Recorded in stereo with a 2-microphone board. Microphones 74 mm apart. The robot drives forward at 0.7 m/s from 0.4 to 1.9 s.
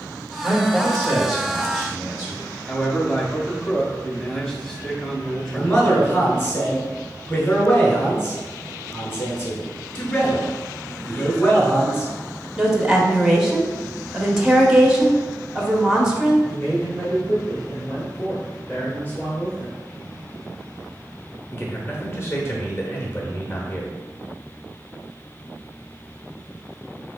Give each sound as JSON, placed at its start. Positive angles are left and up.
{"t": 0.4, "sound": "a man speaking", "side_deg": -15, "distance_m": 1.7}
{"t": 2.7, "sound": "a man speaking", "side_deg": 10, "distance_m": 0.7}
{"t": 5.6, "sound": "a man speaking", "side_deg": 20, "distance_m": 1.0}
{"t": 12.6, "sound": "a woman speaking", "side_deg": -10, "distance_m": 0.7}
{"t": 16.5, "sound": "a man speaking", "side_deg": 25, "distance_m": 1.0}
{"t": 21.5, "sound": "a man speaking", "side_deg": 35, "distance_m": 0.9}